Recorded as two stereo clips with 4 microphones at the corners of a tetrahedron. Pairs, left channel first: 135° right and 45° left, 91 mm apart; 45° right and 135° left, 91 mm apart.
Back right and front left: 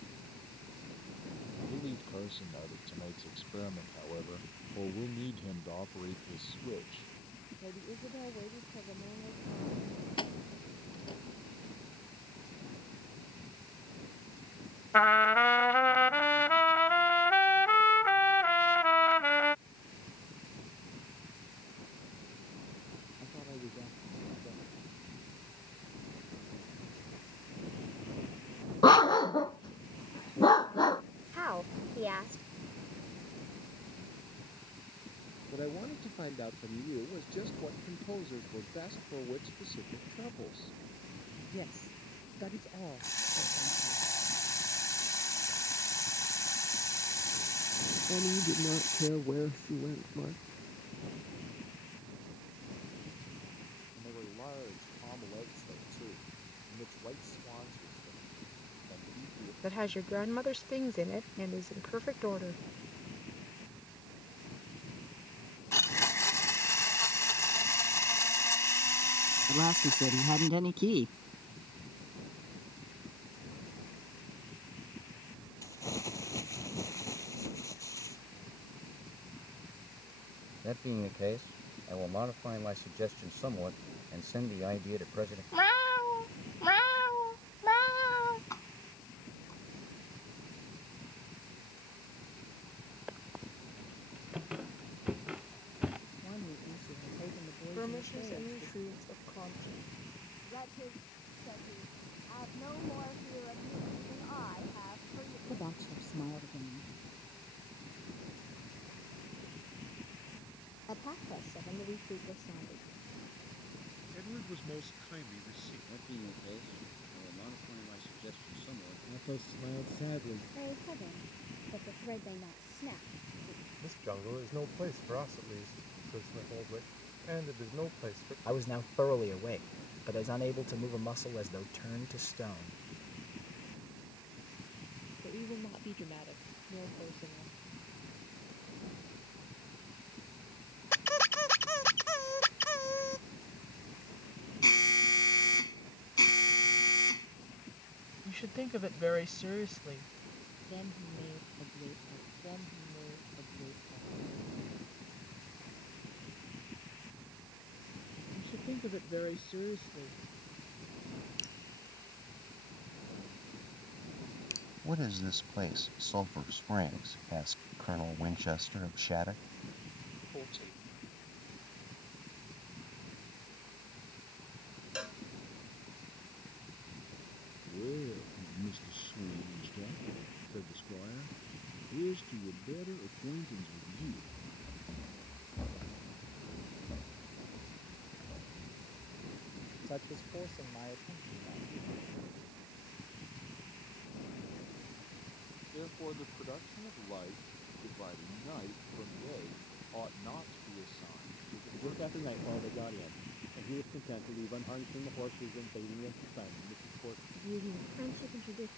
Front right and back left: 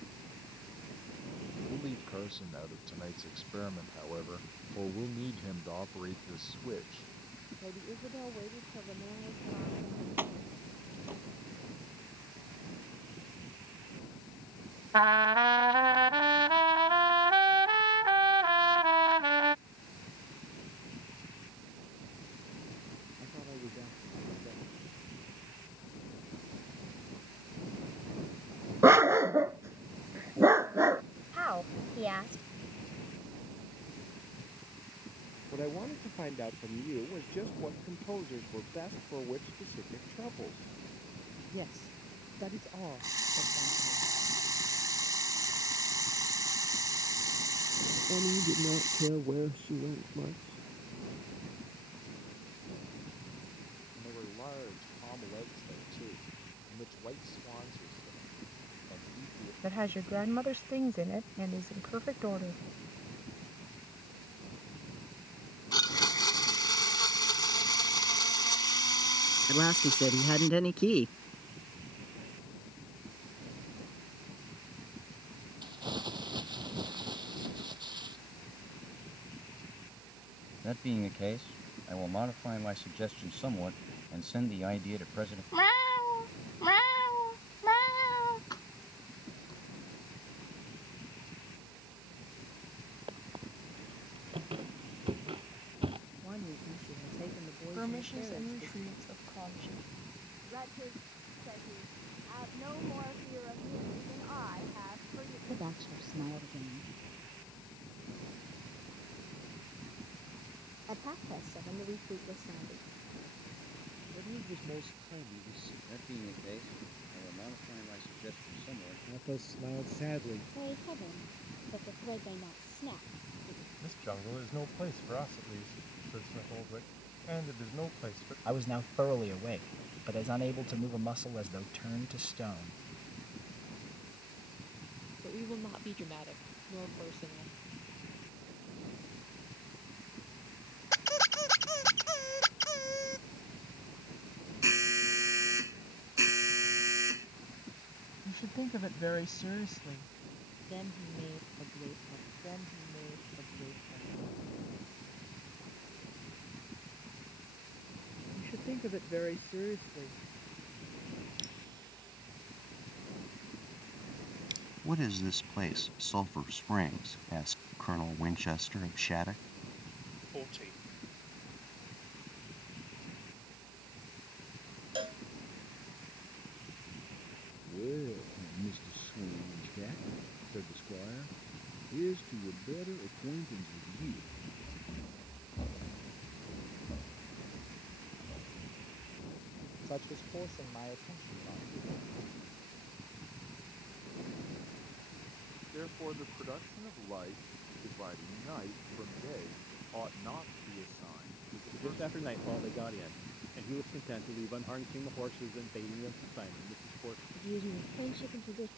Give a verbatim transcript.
We'll leave Carson out of tonight's experiment, however, or we'll need him to operate this switch. Lady Isabel waited till the man was gone from the room. I thought I was asking myself. How? He asked. What I wanted to find out from you was just what composers were best for which specific troubles. Yes, that is all, said Sancho. Annie did not care where she went much. And there were large palm lakes there, too, in which white swans were swimming, and deep... That has your grandmother's things in it and is in perfect order. At last he said he hadn't any key. That being the case, I will modify my suggestion somewhat and send the idea to President... Meow! Meow! Meow! One evening she had taken the boys Skirmishes and retreats of conscience. Wretches, said he, have no more fear of me than I have for you. The bachelor smiled again. At half past seven, the retreat was sounded. Edward was most kindly received. That being the case, I will modify my suggestion somewhat. Athos smiled sadly. Pray heaven that the thread may not snap, please. This jungle is no place for us, at least, said Smith Oldwick. And it is no place for... I was now thoroughly awake, but as unable to move a muscle as though turned to stone. But we will not be dramatic, nor personal. You should think of it very seriously. Then he made a great effort. Then he made a great effort. You should think of it very seriously. What is this place, Sulphur Springs? Asked Colonel Winchester of Shattuck. Forty. Well, Mister Swingstrap, said the squire, here's to a better acquaintance with you. Such was forcing my attention by you. Therefore, the production of light, dividing night from day, ought not to be assigned to the Just person. After nightfall, they got in, and he was content to leave unharnessing the horses and baiting them for Simon, Missus Porter. The beauty of friendship and tradition.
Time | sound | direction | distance
1.7 | a man speaking | 140° right | ?
7.6 | a woman speaking | 135° right | ?
10.2 | keys jangling | 160° right | ?
14.9 | a trumpet | 160° left | ?
23.2 | a man speaking | 150° left | ?
28.8 | a dog barking | 165° right | ?
31.3 | a woman speaking | 80° left | ?
35.5 | a man speaking | 115° right | ?
41.5 | a man speaking | 175° right | ?
43.0 | a running tap | 175° left | ?
48.1 | a woman speaking | 155° left | ?
54.0 | a man speaking | 85° right | ?
59.6 | a woman speaking | 145° left | ?
65.7 | a blender | 80° right | ?
69.5 | a man speaking | 30° left | ?
75.6 | crumpling | 170° left | ?
80.6 | a man speaking | 60° left | ?
85.5 | a cat meowing | 90° right | ?
88.5 | keys jangling | 85° right | ?
93.1 | a squeak | 125° left | ?
96.2 | a woman speaking | 140° right | ?
97.7 | a woman speaking | 145° right | ?
100.5 | a woman speaking | 175° right | ?
105.5 | a woman speaking | 170° left | ?
110.9 | a woman speaking | straight behind | ?
114.1 | a man speaking | 135° left | ?
115.9 | a man speaking | 120° right | ?
119.1 | a man speaking | 135° right | ?
120.5 | a woman speaking | 85° right | ?
123.8 | a man speaking | 15° left | ?
128.4 | a man speaking | 165° right | ?
135.2 | a woman speaking | 130° right | ?
140.9 | a squeak | 80° right | ?
144.6 | an alarm | 175° right | ?
148.2 | a woman speaking | 50° right | ?
150.7 | a woman speaking | 120° right | ?
152.4 | a woman speaking | 105° right | ?
158.3 | a woman speaking | 115° right | ?
161.4 | dripping | 170° left | ?
164.8 | a man speaking | 40° left | ?
170.3 | a man speaking | 140° right | ?
174.9 | a cowbell | 125° left | ?
177.7 | a man speaking | 120° right | ?
184.0 | running footsteps | 40° right | ?
189.9 | a man speaking | 90° right | ?
195.7 | a man speaking | 160° right | ?
201.7 | a man speaking | 130° right | ?
207.3 | a woman speaking | 20° right | ?